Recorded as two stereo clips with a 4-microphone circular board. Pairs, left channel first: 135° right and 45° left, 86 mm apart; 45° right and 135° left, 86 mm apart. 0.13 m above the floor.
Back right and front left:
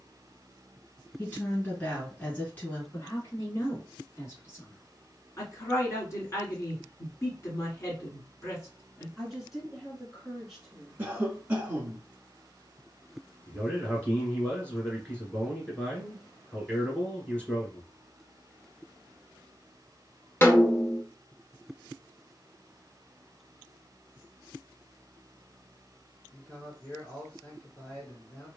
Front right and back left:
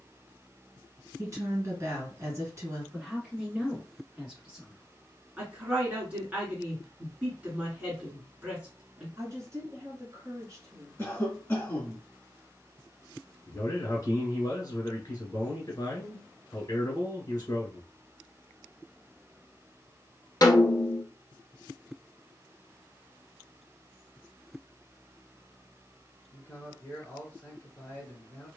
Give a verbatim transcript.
He turned about as if to... But how can they know? asked Rosanna. I cried out in agony and beat them my head and breast. And I just didn't have the courage to. He noted how keen he was with every piece of bone he could find, how irritable he was growing. You come up here all sanctified and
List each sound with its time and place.
1.2 s a woman speaking: 160° left, 1.9 m
2.9 s a man speaking: 150° right, 1.2 m
5.4 s a woman speaking: 155° right, 1.9 m
9.2 s a woman speaking: 130° left, 1.5 m
11.0 s a cough: 10° right, 1.4 m
13.5 s a man speaking: 65° right, 1.6 m
20.4 s a snare drum: 75° right, 0.6 m
26.3 s a man speaking: 85° right, 1.8 m